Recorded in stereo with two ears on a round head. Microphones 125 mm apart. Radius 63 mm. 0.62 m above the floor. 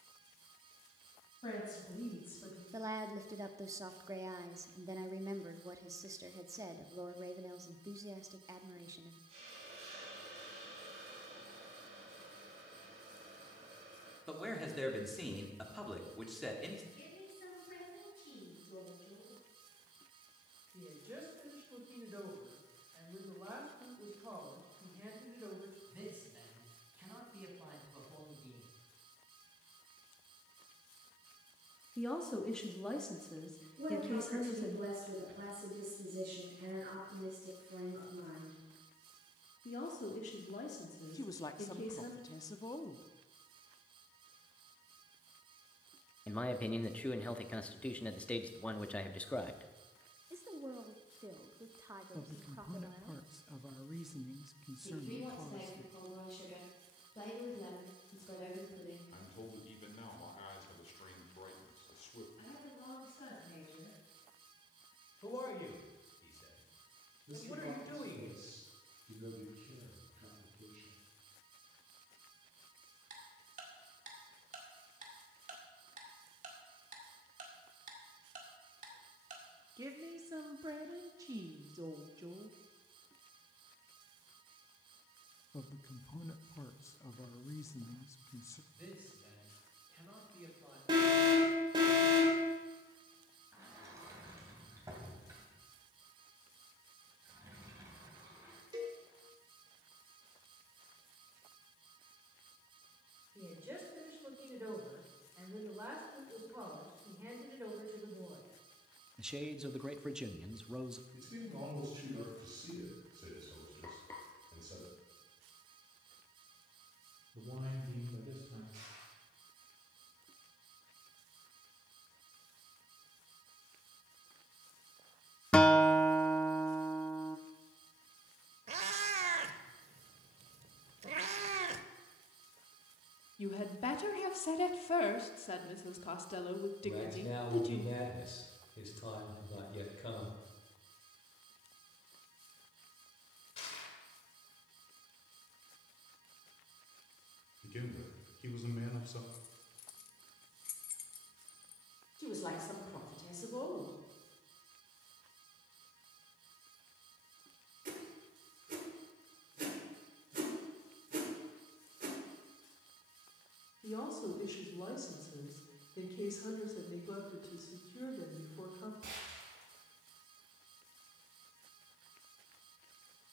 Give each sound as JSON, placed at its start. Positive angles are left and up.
{"t": 1.4, "sound": "a woman speaking", "side_deg": 35, "distance_m": 4.0}
{"t": 2.7, "sound": "a woman speaking", "side_deg": -25, "distance_m": 0.8}
{"t": 9.3, "sound": "a hiss", "side_deg": -50, "distance_m": 3.5}
{"t": 14.3, "sound": "a man speaking", "side_deg": 0, "distance_m": 1.6}
{"t": 16.9, "sound": "a woman speaking", "side_deg": 75, "distance_m": 5.5}
{"t": 20.7, "sound": "a woman speaking", "side_deg": -15, "distance_m": 3.0}
{"t": 25.9, "sound": "a man speaking", "side_deg": -15, "distance_m": 3.5}
{"t": 32.0, "sound": "a woman speaking", "side_deg": 5, "distance_m": 0.9}
{"t": 33.8, "sound": "a woman speaking", "side_deg": -80, "distance_m": 6.0}
{"t": 39.6, "sound": "a woman speaking", "side_deg": 55, "distance_m": 1.2}
{"t": 41.1, "sound": "a woman speaking", "side_deg": 25, "distance_m": 0.6}
{"t": 46.3, "sound": "a man speaking", "side_deg": 10, "distance_m": 0.6}
{"t": 50.3, "sound": "a woman speaking", "side_deg": -20, "distance_m": 0.7}
{"t": 52.1, "sound": "a man speaking", "side_deg": 0, "distance_m": 0.6}
{"t": 54.8, "sound": "a woman speaking", "side_deg": 30, "distance_m": 2.5}
{"t": 59.1, "sound": "a man speaking", "side_deg": 50, "distance_m": 1.9}
{"t": 62.4, "sound": "a woman speaking", "side_deg": 60, "distance_m": 6.0}
{"t": 65.2, "sound": "a man speaking", "side_deg": 25, "distance_m": 2.0}
{"t": 67.3, "sound": "a man speaking", "side_deg": -60, "distance_m": 5.5}
{"t": 73.1, "sound": "ticking", "side_deg": -55, "distance_m": 1.9}
{"t": 79.8, "sound": "a woman speaking", "side_deg": -25, "distance_m": 0.8}
{"t": 85.5, "sound": "a man speaking", "side_deg": 20, "distance_m": 0.6}
{"t": 88.7, "sound": "a man speaking", "side_deg": -10, "distance_m": 4.0}
{"t": 90.9, "sound": "an alarm", "side_deg": -35, "distance_m": 3.0}
{"t": 93.5, "sound": "a sliding door", "side_deg": -25, "distance_m": 2.5}
{"t": 98.7, "sound": "a cowbell", "side_deg": -35, "distance_m": 1.8}
{"t": 103.3, "sound": "a woman speaking", "side_deg": -15, "distance_m": 2.5}
{"t": 109.2, "sound": "a man speaking", "side_deg": -5, "distance_m": 0.6}
{"t": 111.1, "sound": "a man speaking", "side_deg": -35, "distance_m": 3.0}
{"t": 113.8, "sound": "frying", "side_deg": 20, "distance_m": 2.0}
{"t": 117.3, "sound": "a man speaking", "side_deg": -55, "distance_m": 2.0}
{"t": 118.7, "sound": "crushing", "side_deg": -60, "distance_m": 6.0}
{"t": 125.5, "sound": "a guitar", "side_deg": 5, "distance_m": 0.5}
{"t": 128.7, "sound": "a cat meowing", "side_deg": -50, "distance_m": 0.6}
{"t": 133.4, "sound": "a woman speaking", "side_deg": 45, "distance_m": 0.9}
{"t": 136.8, "sound": "a man speaking", "side_deg": 45, "distance_m": 2.5}
{"t": 143.6, "sound": "crushing", "side_deg": 45, "distance_m": 2.0}
{"t": 147.6, "sound": "a man speaking", "side_deg": 60, "distance_m": 1.8}
{"t": 149.3, "sound": "keys jangling", "side_deg": 70, "distance_m": 0.9}
{"t": 152.2, "sound": "a woman speaking", "side_deg": 25, "distance_m": 2.5}
{"t": 157.8, "sound": "a whoosh", "side_deg": -60, "distance_m": 1.8}
{"t": 163.8, "sound": "a woman speaking", "side_deg": 30, "distance_m": 2.0}
{"t": 169.0, "sound": "a gunshot", "side_deg": -85, "distance_m": 3.5}